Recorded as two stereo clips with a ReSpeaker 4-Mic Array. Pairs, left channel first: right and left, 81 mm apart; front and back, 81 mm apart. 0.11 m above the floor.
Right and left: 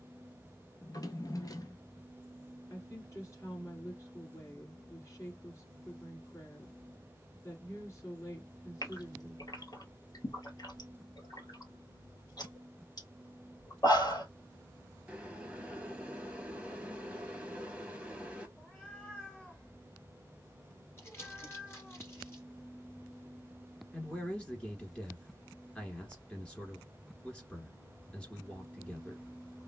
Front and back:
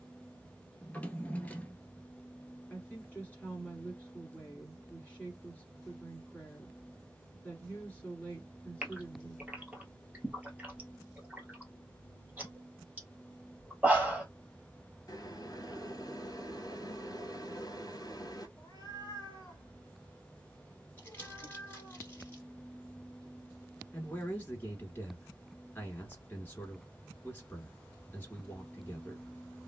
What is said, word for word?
I think just how my lips will wave with shapeless, quivering prayer, that you so late considered me. And where is the gate of death? I asked in a sort of whisper as we walked together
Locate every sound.
0.8 s a drawer: 65° right, 0.6 m
2.7 s a woman speaking: 60° right, 2 m
8.8 s a gasp: 110° right, 1.3 m
15.1 s boiling: 20° left, 1.0 m
18.6 s a cat meowing: 15° right, 1.1 m
21.0 s crumpling: 50° right, 1.5 m
23.9 s a man speaking: 25° right, 1.3 m